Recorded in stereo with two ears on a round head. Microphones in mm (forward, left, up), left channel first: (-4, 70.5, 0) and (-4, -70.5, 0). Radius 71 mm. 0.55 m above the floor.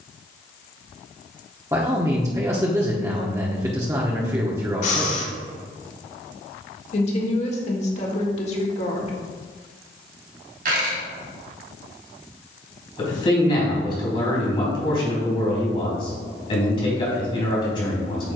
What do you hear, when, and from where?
1.7 s a man speaking: 20° right (ahead or behind), 0.8 m
4.8 s breathing: 45° left (ahead or behind), 1.1 m
6.9 s a woman speaking: 45° left (ahead or behind), 1.4 m
10.7 s a dropped coin: 60° right (ahead or behind), 1.9 m
13.0 s a man speaking: 35° left (ahead or behind), 3 m